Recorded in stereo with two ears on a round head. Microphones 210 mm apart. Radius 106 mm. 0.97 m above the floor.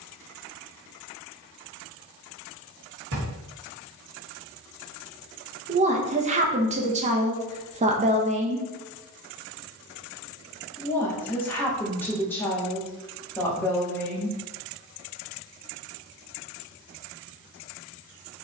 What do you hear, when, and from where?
3.1 s a drawer: 65° right (ahead or behind), 1.5 m
5.7 s a woman speaking: 30° right (ahead or behind), 0.8 m
10.8 s a woman speaking: 10° left (ahead or behind), 1.3 m